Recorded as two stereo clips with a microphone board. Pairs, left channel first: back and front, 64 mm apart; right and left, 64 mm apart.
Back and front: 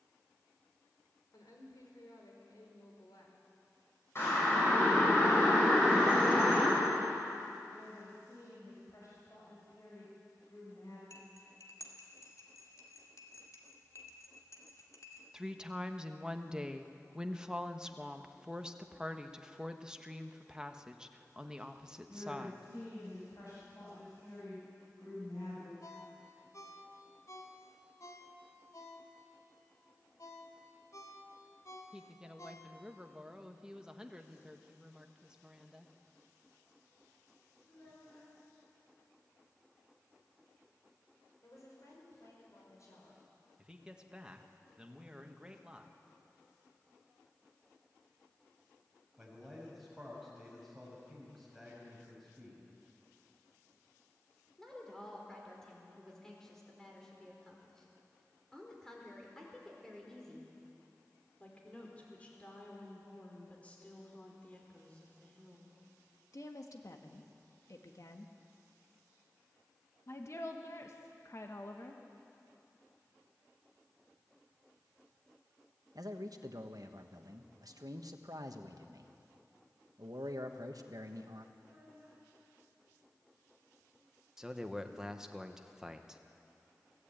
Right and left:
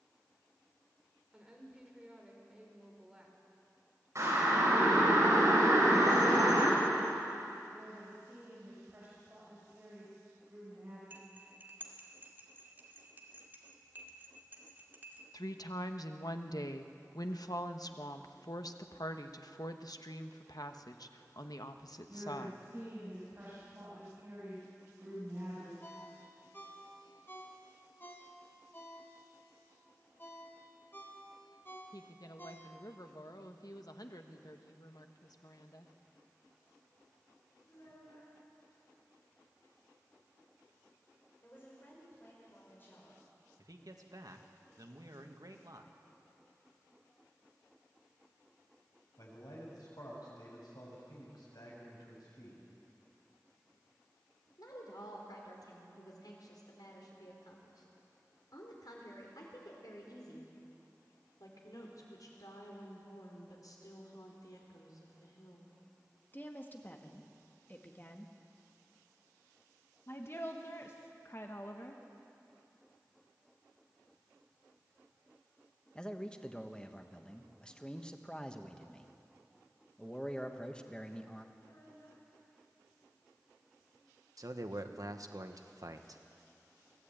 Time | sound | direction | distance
1.3 | a woman speaking | 170° left | 4.5 m
4.2 | a siren | 130° left | 9 m
7.7 | a woman speaking | 150° left | 5.5 m
11.1 | cutlery clinking | 150° left | 2 m
15.3 | a woman speaking | 75° right | 1.1 m
22.1 | a woman speaking | 150° left | 7.5 m
25.8 | a ringtone | 145° right | 2.5 m
31.9 | a woman speaking | 80° right | 1.4 m
37.6 | a child speaking | 125° right | 9.5 m
41.4 | a woman speaking | 145° right | 6 m
43.6 | a man speaking | 75° left | 1.6 m
49.2 | a man speaking | 90° right | 6 m
54.6 | a woman speaking | 95° right | 4.5 m
61.4 | a woman speaking | 110° right | 4 m
66.3 | a woman speaking | 150° right | 1.7 m
70.1 | a woman speaking | 140° right | 1.5 m
76.0 | a man speaking | 15° right | 1.3 m
81.5 | a child speaking | 60° right | 7 m
84.4 | a man speaking | 80° left | 1.2 m